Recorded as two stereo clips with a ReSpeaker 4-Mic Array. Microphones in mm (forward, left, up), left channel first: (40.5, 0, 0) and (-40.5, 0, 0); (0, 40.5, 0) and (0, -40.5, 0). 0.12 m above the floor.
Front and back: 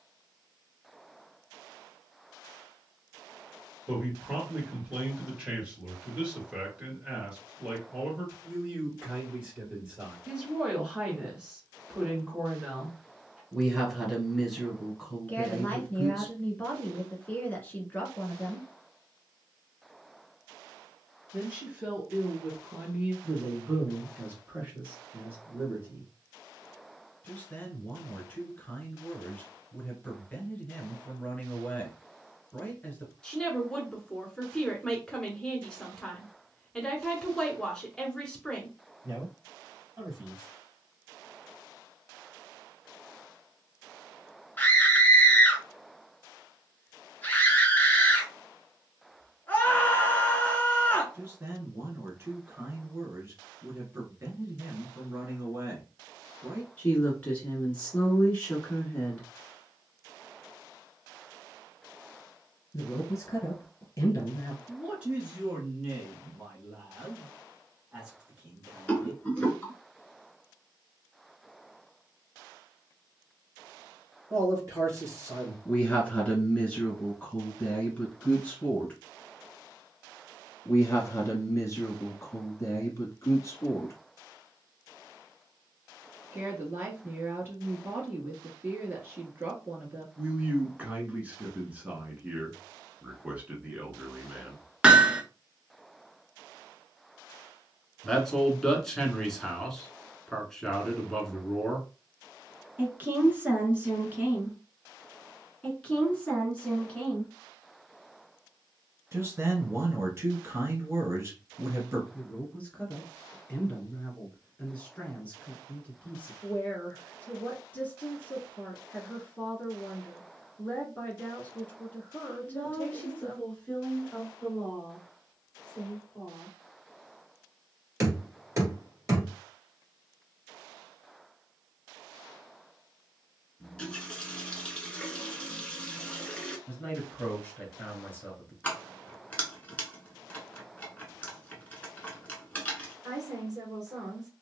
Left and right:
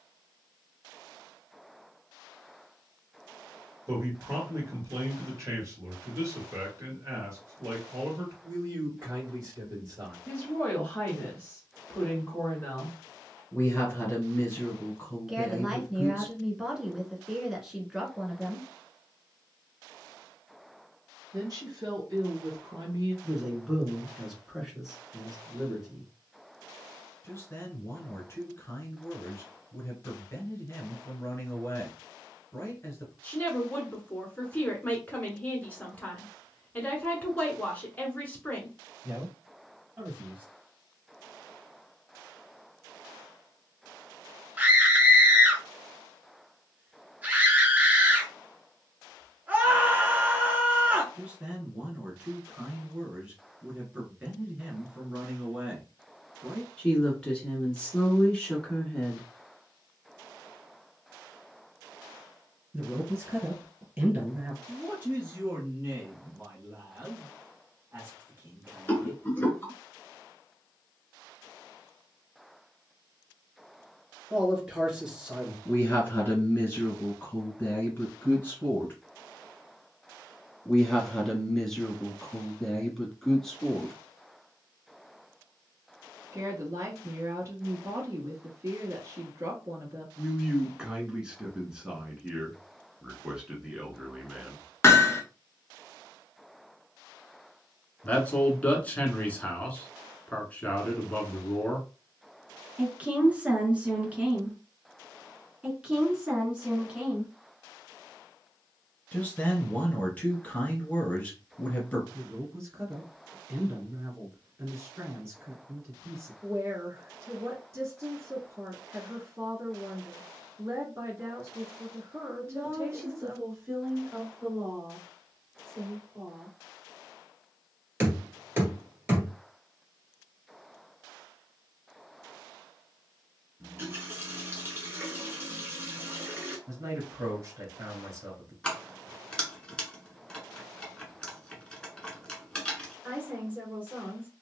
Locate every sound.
3.9 s a man speaking: 115° right, 2 m
8.4 s a man speaking: 125° right, 2 m
10.3 s a woman speaking: 105° left, 1.3 m
13.5 s a man speaking: 85° left, 1.7 m
15.3 s a woman speaking: 15° right, 1.3 m
21.3 s a woman speaking: 115° right, 2.5 m
23.2 s a man speaking: 175° right, 1.6 m
27.2 s a man speaking: 55° left, 1.4 m
33.2 s a woman speaking: 60° left, 1.4 m
39.0 s a man speaking: 150° right, 2 m
44.6 s a scream: 45° right, 1.3 m
51.1 s a man speaking: 155° right, 1.2 m
56.8 s a woman speaking: 25° left, 1.1 m
62.7 s a man speaking: 30° right, 2.0 m
64.7 s a man speaking: 120° right, 1.6 m
68.9 s a rattle: 50° left, 1.4 m
74.3 s a man speaking: 170° right, 2 m
75.7 s a man speaking: 55° left, 1.9 m
80.7 s a man speaking: straight ahead, 1.6 m
86.3 s a woman speaking: 125° right, 1.7 m
90.2 s a man speaking: 150° right, 1.1 m
94.8 s hammering: 110° left, 0.6 m
98.0 s a man speaking: 75° left, 1.1 m
102.8 s a woman speaking: 145° right, 1.5 m
105.6 s a woman speaking: 45° right, 1.7 m
109.1 s a man speaking: 150° left, 1.4 m
112.1 s a man speaking: 60° right, 1.8 m
116.4 s a woman speaking: 60° right, 1.3 m
122.5 s a woman speaking: 65° right, 1.7 m
128.0 s knocking: 145° right, 2 m
133.6 s a running tap: 65° right, 1.1 m
136.7 s a man speaking: 65° right, 1.6 m
138.6 s keys jangling: 30° left, 1.1 m
143.0 s a woman speaking: 160° right, 1.9 m